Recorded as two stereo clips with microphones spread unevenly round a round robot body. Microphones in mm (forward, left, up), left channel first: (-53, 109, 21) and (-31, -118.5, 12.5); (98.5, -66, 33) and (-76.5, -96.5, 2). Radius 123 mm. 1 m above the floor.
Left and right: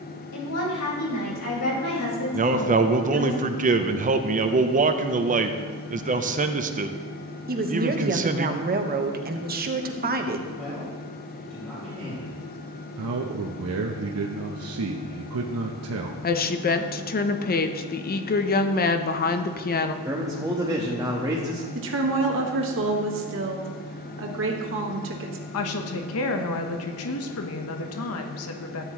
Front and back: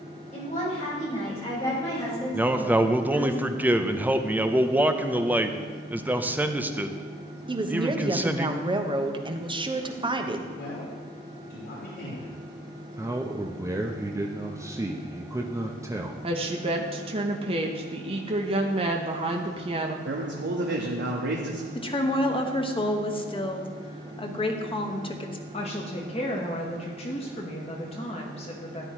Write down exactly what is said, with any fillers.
Now if thou wilt only forgive and help me, I will walk in the light, as thou sendest it. He was Even near the consenting... Underground Railroad and was sure to find it. Well, do not be angry. How or where he did not see, he could not tell. As she bent to turn a page, the eager young man behind the piano. Herman's whole division now races. The turmoil of her soul was stilled. A great calm took its... I shall take care, however, to choose for me another time, said Rebecca.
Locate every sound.
0.3 s a woman speaking: 70° left, 5.5 m; by 3.3 s 105° left, 5 m
2.3 s a man speaking: 110° right, 0.8 m
7.5 s a woman speaking: 120° right, 1.2 m
10.6 s a man speaking: 10° left, 3.5 m
13.0 s a man speaking: 100° right, 0.8 m
16.2 s a woman speaking: 140° left, 0.8 m
20.1 s a man speaking: 160° right, 1.3 m
21.8 s a woman speaking: 55° right, 1.4 m
25.5 s a woman speaking: 75° left, 1.0 m